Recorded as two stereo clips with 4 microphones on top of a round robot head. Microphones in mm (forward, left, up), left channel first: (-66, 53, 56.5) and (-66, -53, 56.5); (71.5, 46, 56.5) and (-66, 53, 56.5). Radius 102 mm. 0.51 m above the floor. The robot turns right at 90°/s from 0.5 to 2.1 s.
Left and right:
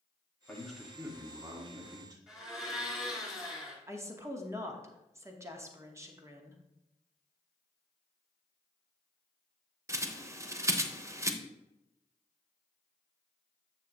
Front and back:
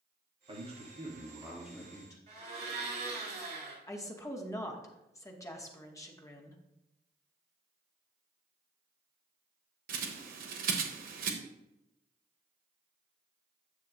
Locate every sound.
0.5 s a man speaking: 160° left, 1.5 m; by 2.2 s 60° right, 1.5 m
2.3 s a blender: 175° right, 3.5 m
3.9 s a woman speaking: 50° right, 1.1 m
9.9 s a bird: 155° right, 0.8 m